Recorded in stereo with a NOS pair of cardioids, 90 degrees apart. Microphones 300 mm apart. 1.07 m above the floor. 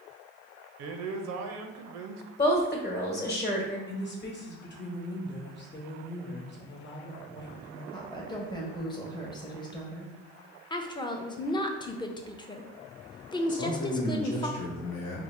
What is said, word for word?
It is, I am convinced. Both the girls assured her. In the spaces between the windows, there are mirrors, and the latter are white. Papa, don't bamboozle her, said his daughter. After all, it was not too good to be true. Things just as good in fun.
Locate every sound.
0.8 s a man speaking: 65° right, 0.5 m
2.4 s a woman speaking: 35° left, 1.0 m
3.9 s a woman speaking: 40° left, 1.1 m
7.9 s a woman speaking: 15° left, 0.8 m
10.7 s a woman speaking: 15° left, 0.5 m
13.5 s a man speaking: 65° left, 1.1 m